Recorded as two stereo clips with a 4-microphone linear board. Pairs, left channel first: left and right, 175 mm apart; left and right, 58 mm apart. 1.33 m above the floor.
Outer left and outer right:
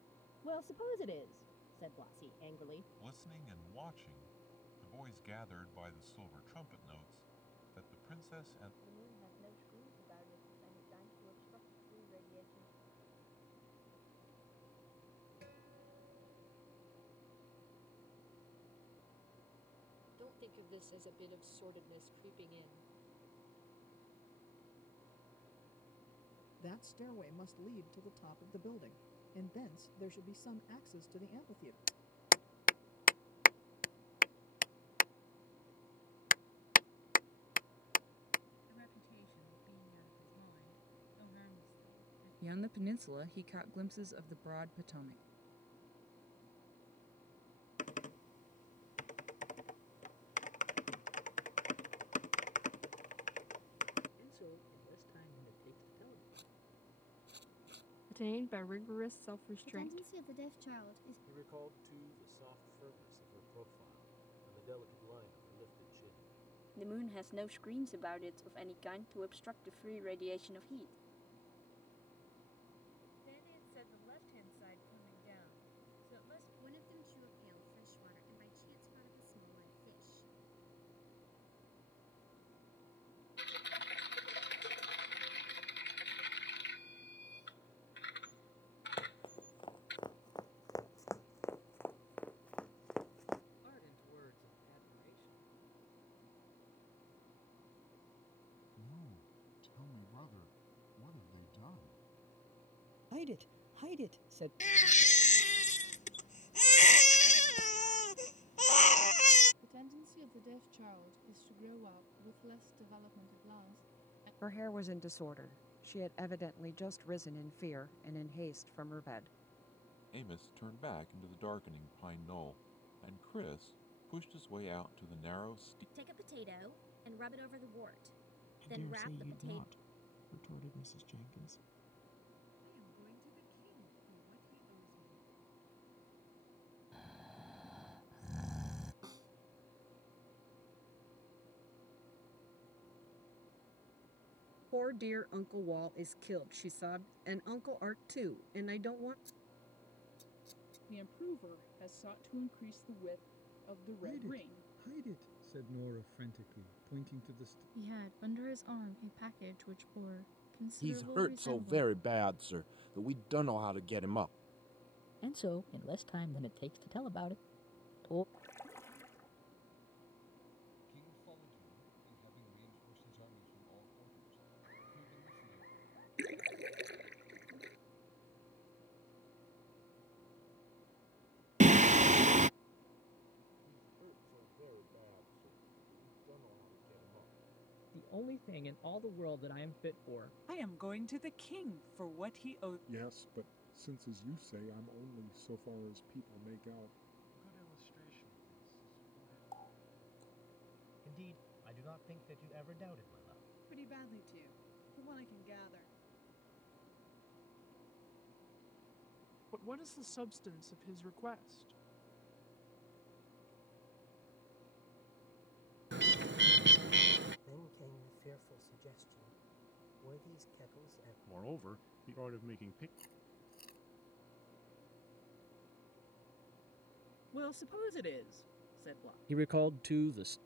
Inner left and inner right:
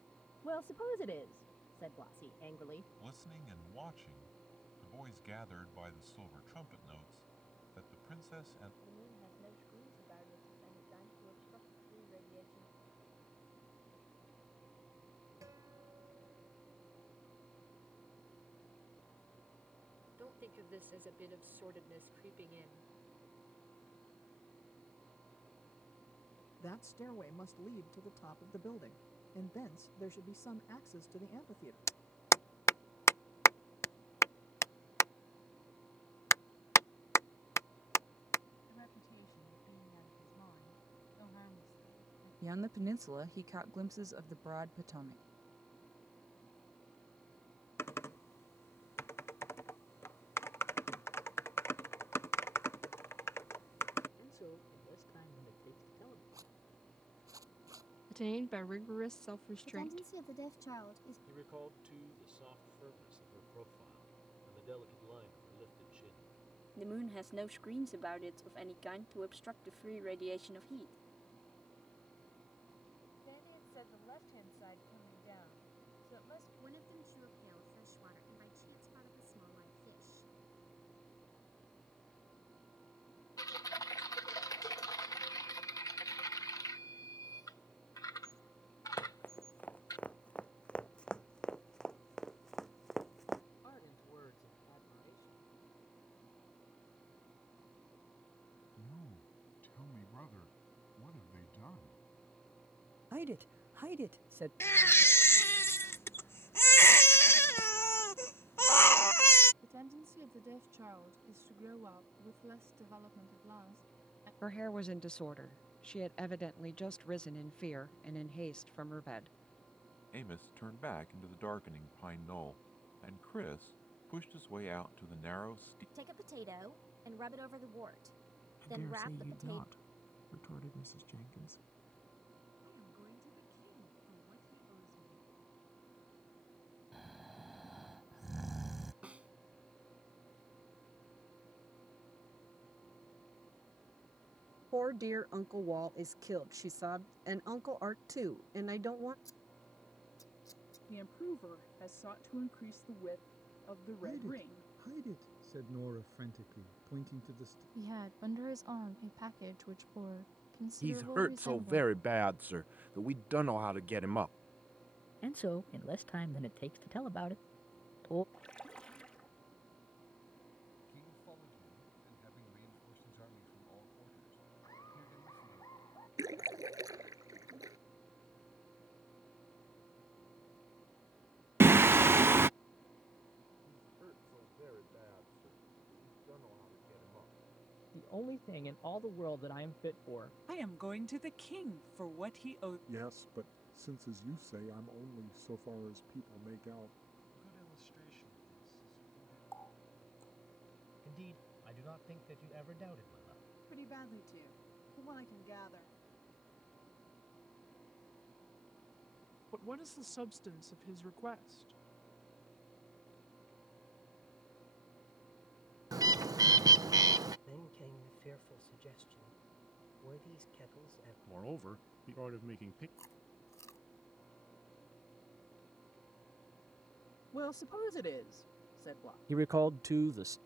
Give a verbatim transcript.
Well, suppose it is, said Flossie angrily. Listening and watching, the boys gathered by the silver trumpet notes that the princess and... The moon has no screws about it and is designed to obstruct the free radiation. Don't think of this as a bit of sordidness creeping in. That stairway must lead to the top of the building, and thence there should be some access to the amphitheater. Beyond the peninsula, he caught glimpses of the broad Potomac. Attained by rigorous self-restraint. The tendency of the deaf child is... He recalled, too, the soft firmness of her profile and the delicate line of her lifted chin. The moon has no screens about it of any kind to obstruct the free radiation of heat. Danny said the left-hand side coming down, so it must... One of them drew a pale fish wiping my cheeks out of a small white fish. Hide it, hide it, said... The tendency of the deaf child is to grow up with less development of lungs. Her hair was in disorder. She had evidently just risen in fear and in haste from her bed. Amos turned back into the darkening pine knoll, and Chris pushed his way out to the narrow steep... Take a potato and rub it over the wart. Then wrap the potato... Not, retorted Missus Jenkins. Poor dear Uncle Wal is killed, she sobbed, and Uncle Art too, and I don't want... The improver has sought to increase the width of the red hide ring. It, hide it, said Nora frantically, pointing to the... St- he had under his arm a package which bore considerable... He's hurt so very bad, sir, that we don't know how to get him up. And so, in less time than it takes to tell about it, oh... The only thing in all the world that I am fit for. I am going to the king for what he owes. Yes, but since, as you say, I'm only so far as people make out. A good illustration of this is you have... Indeed, I do not think that you ever doubted my love. Pretty badly, dear. From what I can gather. But what is the substance of his request? Then came the fearful suggestion. Were these kettles ever... Moreover, the art of making pic... Well, suppose it is, said Block. He recalled, too, the...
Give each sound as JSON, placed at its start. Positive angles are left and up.
{"t": 0.4, "sound": "a woman speaking", "side_deg": 40}
{"t": 3.0, "sound": "a man speaking", "side_deg": 0}
{"t": 8.8, "sound": "a woman speaking", "side_deg": -10}
{"t": 15.4, "sound": "a guitar", "side_deg": -70}
{"t": 20.2, "sound": "a woman speaking", "side_deg": -30}
{"t": 26.6, "sound": "a woman speaking", "side_deg": 50}
{"t": 31.9, "sound": "a clap", "side_deg": 50}
{"t": 38.7, "sound": "a woman speaking", "side_deg": 75}
{"t": 42.4, "sound": "a woman speaking", "side_deg": -70}
{"t": 47.8, "sound": "typing on a keyboard", "side_deg": 45}
{"t": 54.2, "sound": "a man speaking", "side_deg": 70}
{"t": 56.3, "sound": "a zipper", "side_deg": -70}
{"t": 58.1, "sound": "a woman speaking", "side_deg": 10}
{"t": 59.7, "sound": "a woman speaking", "side_deg": 80}
{"t": 61.3, "sound": "a man speaking", "side_deg": -20}
{"t": 66.8, "sound": "a woman speaking", "side_deg": -5}
{"t": 73.2, "sound": "a woman speaking", "side_deg": 80}
{"t": 76.6, "sound": "a woman speaking", "side_deg": -55}
{"t": 83.4, "sound": "typing on a keyboard", "side_deg": 75}
{"t": 89.0, "sound": "running footsteps", "side_deg": 30}
{"t": 93.6, "sound": "a man speaking", "side_deg": 80}
{"t": 98.8, "sound": "a man speaking", "side_deg": 30}
{"t": 103.1, "sound": "a man speaking", "side_deg": -35}
{"t": 104.6, "sound": "a baby crying", "side_deg": 40}
{"t": 109.6, "sound": "a woman speaking", "side_deg": -50}
{"t": 114.4, "sound": "a woman speaking", "side_deg": 15}
{"t": 120.1, "sound": "a man speaking", "side_deg": 30}
{"t": 126.0, "sound": "a woman speaking", "side_deg": -70}
{"t": 128.6, "sound": "a woman speaking", "side_deg": 40}
{"t": 132.6, "sound": "a woman speaking", "side_deg": -60}
{"t": 136.9, "sound": "snoring", "side_deg": -5}
{"t": 139.0, "sound": "a snare drum", "side_deg": -20}
{"t": 144.7, "sound": "a woman speaking", "side_deg": -70}
{"t": 149.2, "sound": "scissors", "side_deg": 75}
{"t": 150.9, "sound": "a woman speaking", "side_deg": 50}
{"t": 154.0, "sound": "a man speaking", "side_deg": -60}
{"t": 157.8, "sound": "a woman speaking", "side_deg": -80}
{"t": 160.8, "sound": "a man speaking", "side_deg": -30}
{"t": 165.2, "sound": "a man speaking", "side_deg": 25}
{"t": 168.3, "sound": "a splash", "side_deg": 15}
{"t": 170.8, "sound": "a man speaking", "side_deg": 40}
{"t": 174.6, "sound": "laughter", "side_deg": 80}
{"t": 176.2, "sound": "a splash", "side_deg": -70}
{"t": 181.6, "sound": "singing", "side_deg": -40}
{"t": 183.6, "sound": "a man speaking", "side_deg": -45}
{"t": 187.9, "sound": "a man speaking", "side_deg": 70}
{"t": 190.5, "sound": "a woman speaking", "side_deg": 5}
{"t": 192.9, "sound": "a man speaking", "side_deg": -55}
{"t": 197.3, "sound": "a man speaking", "side_deg": 5}
{"t": 199.5, "sound": "a running tap", "side_deg": 40}
{"t": 201.1, "sound": "a man speaking", "side_deg": -5}
{"t": 203.7, "sound": "a woman speaking", "side_deg": 65}
{"t": 209.5, "sound": "a woman speaking", "side_deg": 0}
{"t": 215.9, "sound": "a bird", "side_deg": -85}
{"t": 217.5, "sound": "a man speaking", "side_deg": 20}
{"t": 221.3, "sound": "a man speaking", "side_deg": 5}
{"t": 223.0, "sound": "chewing", "side_deg": 55}
{"t": 227.3, "sound": "a woman speaking", "side_deg": 85}
{"t": 229.3, "sound": "a man speaking", "side_deg": -60}